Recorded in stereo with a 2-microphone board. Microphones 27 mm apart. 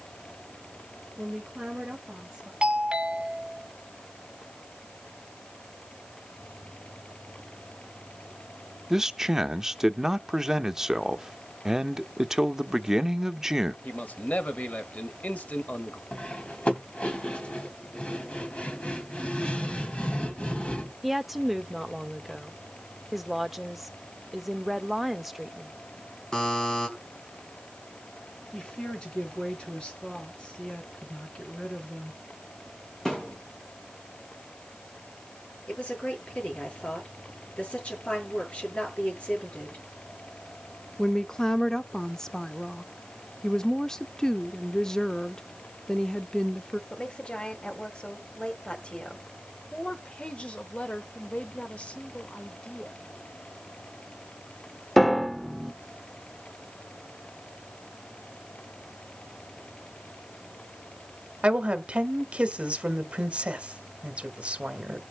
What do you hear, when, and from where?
1.2 s a woman speaking: 15° right (ahead or behind), 2.5 m
2.6 s a doorbell: 35° right (ahead or behind), 1.6 m
8.9 s a man speaking: 20° right (ahead or behind), 0.8 m
13.8 s a man speaking: 65° left (ahead or behind), 1.7 m
16.1 s cutlery clinking: 45° left (ahead or behind), 2 m
21.0 s a woman speaking: 5° right (ahead or behind), 0.8 m
26.3 s a buzzer: 25° left (ahead or behind), 4 m
28.5 s a woman speaking: 35° left (ahead or behind), 4.5 m
33.0 s a thud: 15° left (ahead or behind), 6.5 m
35.7 s a woman speaking: 45° left (ahead or behind), 8.5 m
41.0 s a woman speaking: 20° left (ahead or behind), 0.8 m
46.9 s a woman speaking: 35° left (ahead or behind), 2.5 m
49.7 s a woman speaking: 45° left (ahead or behind), 1.5 m
55.0 s a piano: centre (ahead or behind), 0.9 m
61.4 s a woman speaking: 45° right (ahead or behind), 1.6 m